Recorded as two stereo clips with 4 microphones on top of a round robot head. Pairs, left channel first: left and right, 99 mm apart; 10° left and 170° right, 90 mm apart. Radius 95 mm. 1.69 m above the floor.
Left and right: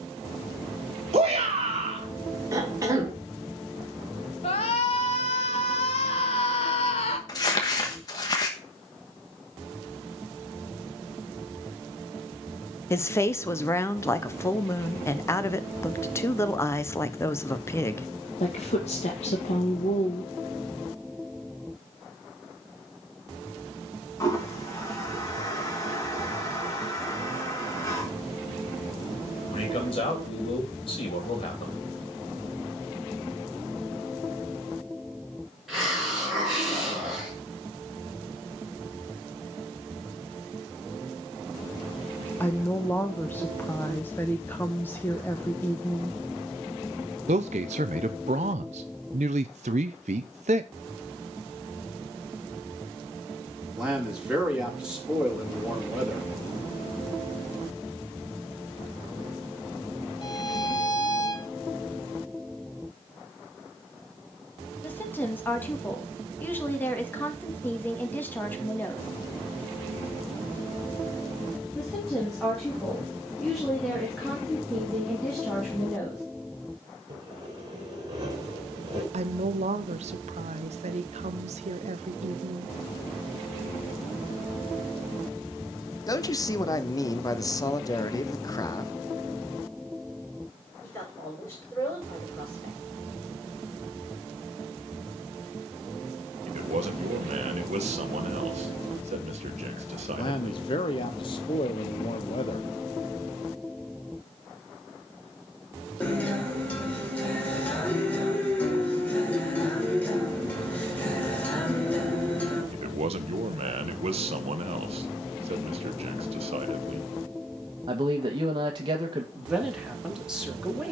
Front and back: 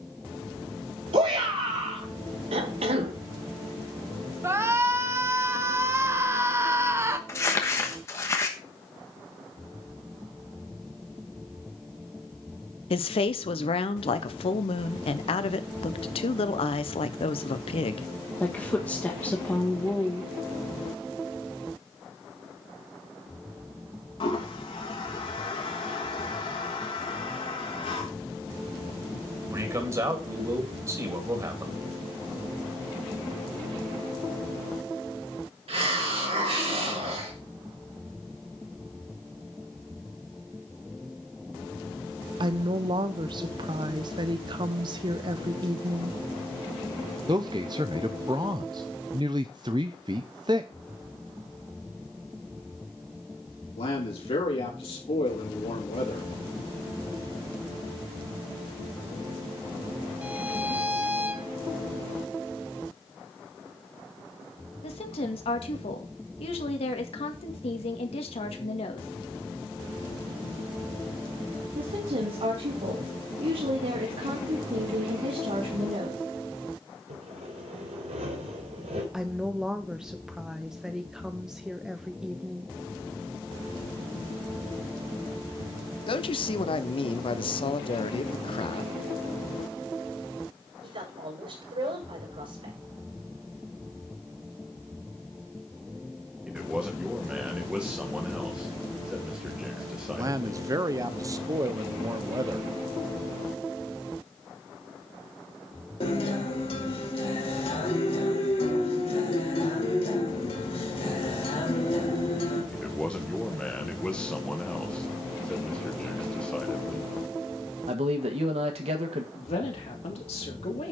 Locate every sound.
1.1 s a shout: 140° right, 2 m
2.5 s a cough: 155° right, 1.8 m
4.4 s a shout: 130° left, 1.1 m
7.3 s crumpling: 55° left, 1.0 m
12.9 s a woman speaking: 25° left, 0.8 m
18.4 s a woman speaking: 80° left, 1.7 m
24.2 s a toilet flushing: 30° left, 2.5 m
29.5 s a man speaking: 135° left, 3 m
35.7 s a hiss: straight behind, 4.5 m
42.4 s a woman speaking: 165° left, 0.7 m
47.3 s a man speaking: 110° right, 0.6 m
53.8 s a man speaking: 10° right, 4 m
60.2 s a violin: 125° left, 0.7 m
64.8 s a woman speaking: 20° left, 2 m
71.8 s a woman speaking: 175° left, 3 m
77.1 s sawing: 150° right, 3 m
79.1 s a woman speaking: 85° right, 0.9 m
86.1 s a man speaking: 35° left, 1.0 m
90.8 s a woman speaking: 165° left, 5.5 m
96.5 s a man speaking: 85° right, 1.3 m
100.2 s a man speaking: 135° left, 1.0 m
106.0 s a guitar: 15° left, 2 m
112.7 s a man speaking: 70° right, 1.0 m
117.9 s a man speaking: 145° right, 1.6 m
119.3 s a man speaking: 10° right, 3 m